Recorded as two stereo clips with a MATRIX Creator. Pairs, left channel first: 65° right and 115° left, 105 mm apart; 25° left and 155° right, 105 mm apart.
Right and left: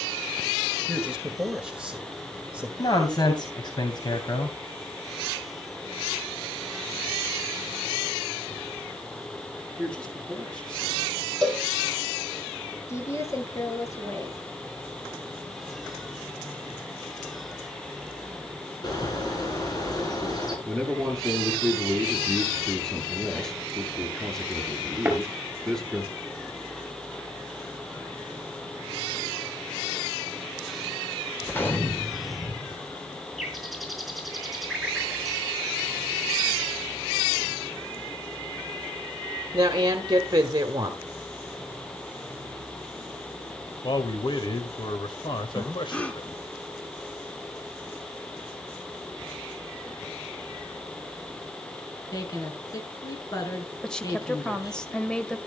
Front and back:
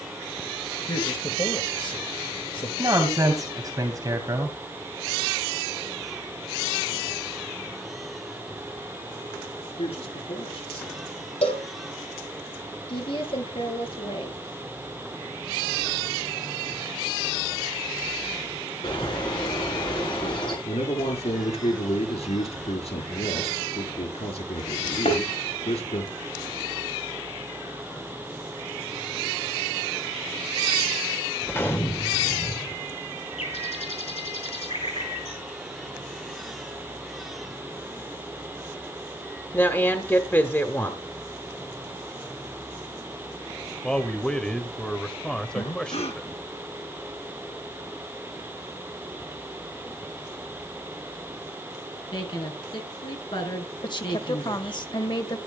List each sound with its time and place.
0.9 s a man speaking: 35° left, 1.6 m
2.8 s a man speaking: 105° right, 3 m
9.8 s a man speaking: 15° left, 5.5 m
11.4 s a cowbell: 20° left, 5 m
12.9 s a woman speaking: 10° right, 5.5 m
18.8 s a bird: 15° right, 6 m
20.6 s a man speaking: 20° left, 6.5 m
25.1 s a thud: 35° left, 4.5 m
31.4 s a gunshot: 20° right, 1.4 m
33.4 s a bird: 25° left, 5 m
39.5 s a woman speaking: 80° left, 1.4 m
43.8 s a man speaking: 55° right, 1.5 m
45.5 s breathing: 10° left, 2 m
52.1 s a woman speaking: 15° right, 4.5 m
53.8 s a woman speaking: 15° left, 1.7 m